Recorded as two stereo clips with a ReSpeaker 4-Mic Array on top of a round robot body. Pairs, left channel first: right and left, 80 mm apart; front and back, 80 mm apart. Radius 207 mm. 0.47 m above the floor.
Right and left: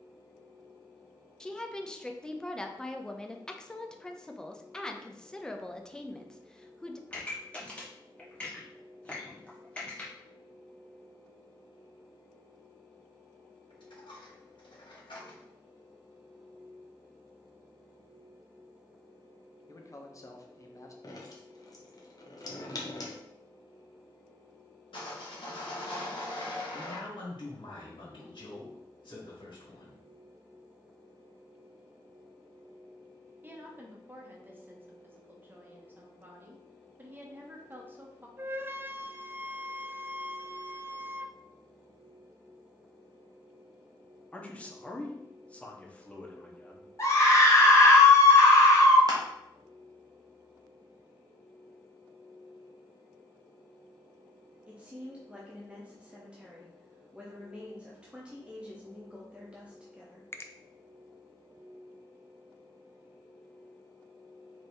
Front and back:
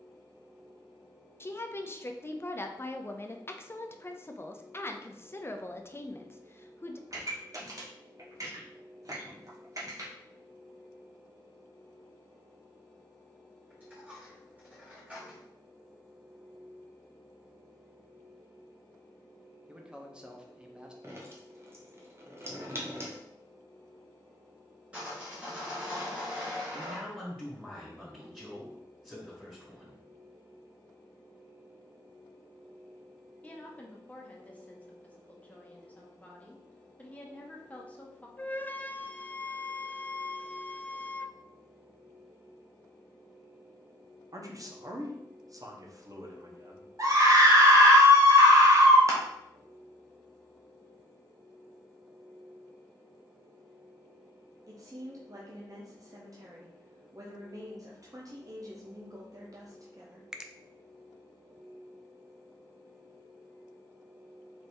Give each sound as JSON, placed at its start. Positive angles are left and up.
{"t": 1.4, "sound": "a woman speaking", "azimuth_deg": -15, "distance_m": 0.7}
{"t": 7.1, "sound": "a pop", "azimuth_deg": -160, "distance_m": 1.5}
{"t": 13.7, "sound": "a dropped coin", "azimuth_deg": -110, "distance_m": 1.6}
{"t": 19.7, "sound": "a man speaking", "azimuth_deg": -105, "distance_m": 0.9}
{"t": 21.0, "sound": "dripping", "azimuth_deg": -125, "distance_m": 1.1}
{"t": 24.9, "sound": "sawing", "azimuth_deg": -105, "distance_m": 1.4}
{"t": 26.7, "sound": "a man speaking", "azimuth_deg": -90, "distance_m": 2.0}
{"t": 33.4, "sound": "a woman speaking", "azimuth_deg": 55, "distance_m": 1.1}
{"t": 38.4, "sound": "a flute", "azimuth_deg": 50, "distance_m": 0.5}
{"t": 44.3, "sound": "a man speaking", "azimuth_deg": -160, "distance_m": 1.1}
{"t": 47.0, "sound": "a scream", "azimuth_deg": -140, "distance_m": 1.7}
{"t": 49.1, "sound": "crushing", "azimuth_deg": 130, "distance_m": 0.6}
{"t": 54.7, "sound": "a woman speaking", "azimuth_deg": 165, "distance_m": 0.9}
{"t": 60.3, "sound": "a finger snap", "azimuth_deg": -105, "distance_m": 0.6}